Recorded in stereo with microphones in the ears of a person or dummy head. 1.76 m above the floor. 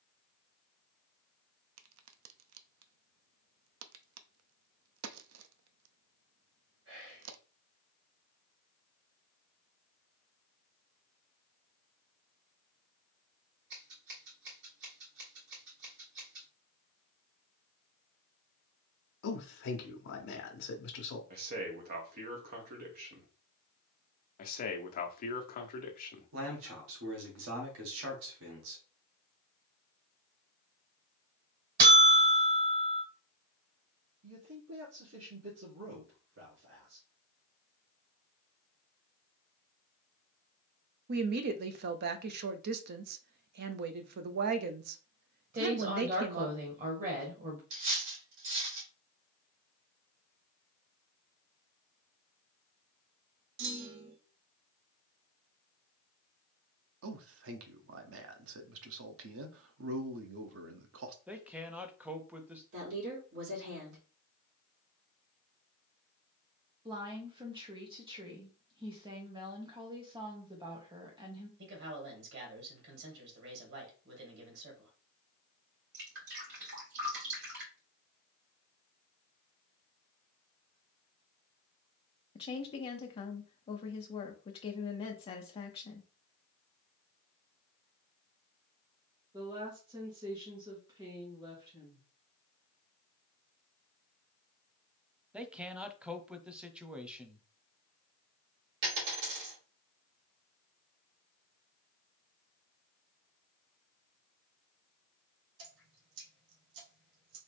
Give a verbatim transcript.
Oh, thank you, my man, said Mister Salt. I say without fear of contradiction. I say without fear of contradiction. Lamb chops were as exotic as shark's fins. You think we have sufficient bits of rope? Ralph asked. We immediately fell back a short distance and waited for the wagons. Tents on dark clothing are red or Oh, thank you, my man, said Mister Saltina, rolling over in the cost. They cannot cope with this. That leader was at hand. Flying from tree to tree, he sang melancholy songs about her and him. Think of how a lens gathers and concenters the rays of light within a given circle. A change began to come over his work, which gave him immense satisfaction. The last sensations of pain left him. They cannot cope with the situation.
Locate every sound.
1.8 s a crack: 85° right, 0.5 m
6.8 s whispering: 75° right (ahead or behind), 2.5 m
13.7 s scissors: 65° right (ahead or behind), 3 m
19.2 s a man speaking: 65° left (ahead or behind), 0.9 m
21.3 s a man speaking: 55° right (ahead or behind), 1.3 m
24.4 s a man speaking: 45° left (ahead or behind), 0.9 m
26.3 s a man speaking: 80° right, 1.5 m
31.8 s a buzzer: 50° right (ahead or behind), 2.5 m
34.2 s a man speaking: 80° right, 1.9 m
41.1 s a woman speaking: 60° right (ahead or behind), 0.6 m
45.5 s a woman speaking: 40° right (ahead or behind), 1.1 m
47.7 s cutlery clinking: 65° right (ahead or behind), 2.5 m
53.6 s a clunk: 65° right (ahead or behind), 0.7 m
57.0 s a man speaking: 70° right (ahead or behind), 0.8 m
61.3 s a man speaking: 5° right (ahead or behind), 0.7 m
62.7 s a woman speaking: 75° right (ahead or behind), 2.5 m
66.8 s a woman speaking: 25° right (ahead or behind), 1.2 m
71.6 s a man speaking: 65° right (ahead or behind), 2.5 m
75.9 s dripping: 65° right (ahead or behind), 3 m
82.3 s a woman speaking: 25° left (ahead or behind), 0.7 m
89.3 s a woman speaking: 25° right (ahead or behind), 1.5 m
95.3 s a man speaking: 5° right (ahead or behind), 0.6 m
98.8 s a dropped coin: 60° right (ahead or behind), 2.5 m
105.6 s dripping: 75° right (ahead or behind), 1.6 m